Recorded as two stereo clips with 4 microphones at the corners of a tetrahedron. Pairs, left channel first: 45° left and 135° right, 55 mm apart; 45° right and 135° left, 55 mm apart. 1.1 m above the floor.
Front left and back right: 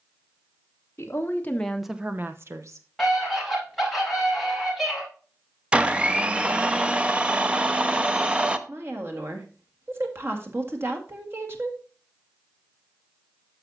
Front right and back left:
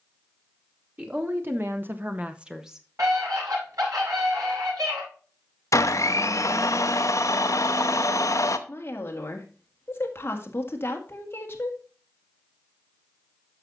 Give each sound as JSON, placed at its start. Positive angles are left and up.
{"t": 1.0, "sound": "a woman speaking", "azimuth_deg": 80, "distance_m": 1.4}
{"t": 3.0, "sound": "a scream", "azimuth_deg": 130, "distance_m": 7.0}
{"t": 5.7, "sound": "a blender", "azimuth_deg": -65, "distance_m": 0.7}
{"t": 8.7, "sound": "a woman speaking", "azimuth_deg": -95, "distance_m": 1.9}